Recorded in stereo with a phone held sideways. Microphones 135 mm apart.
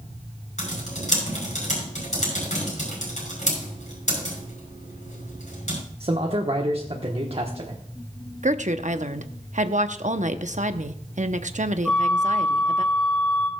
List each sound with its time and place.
0.6 s typing on a keyboard: 60° left (ahead or behind), 6 m
6.0 s a man speaking: 45° right (ahead or behind), 1.1 m
8.4 s a woman speaking: 60° right (ahead or behind), 0.8 m
11.8 s a flute: 10° left (ahead or behind), 5 m